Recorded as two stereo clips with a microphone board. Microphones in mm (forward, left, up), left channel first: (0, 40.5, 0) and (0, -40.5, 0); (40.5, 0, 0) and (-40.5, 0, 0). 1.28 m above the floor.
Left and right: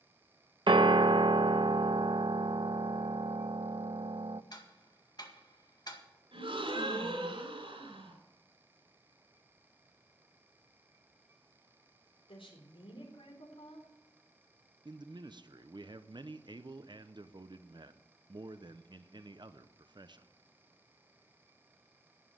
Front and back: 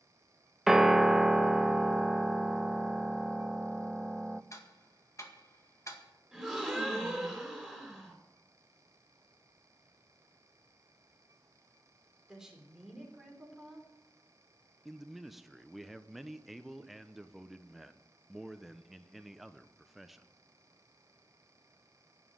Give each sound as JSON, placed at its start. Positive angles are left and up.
{"t": 0.7, "sound": "a piano", "azimuth_deg": -95, "distance_m": 0.6}
{"t": 4.5, "sound": "ticking", "azimuth_deg": 50, "distance_m": 1.9}
{"t": 6.3, "sound": "a gasp", "azimuth_deg": -90, "distance_m": 3.5}
{"t": 12.3, "sound": "a woman speaking", "azimuth_deg": 95, "distance_m": 3.5}
{"t": 14.8, "sound": "a man speaking", "azimuth_deg": -95, "distance_m": 0.7}